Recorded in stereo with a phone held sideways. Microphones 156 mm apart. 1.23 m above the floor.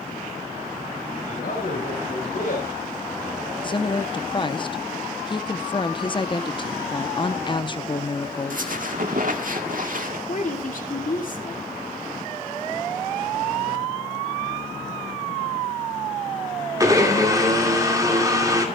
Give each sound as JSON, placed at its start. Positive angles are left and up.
{"t": 1.2, "sound": "a man speaking", "side_deg": 80, "distance_m": 3.5}
{"t": 3.6, "sound": "a woman speaking", "side_deg": 30, "distance_m": 0.9}
{"t": 8.5, "sound": "a squeak", "side_deg": -60, "distance_m": 1.5}
{"t": 10.3, "sound": "a woman speaking", "side_deg": 60, "distance_m": 2.5}
{"t": 16.8, "sound": "a blender", "side_deg": -25, "distance_m": 2.5}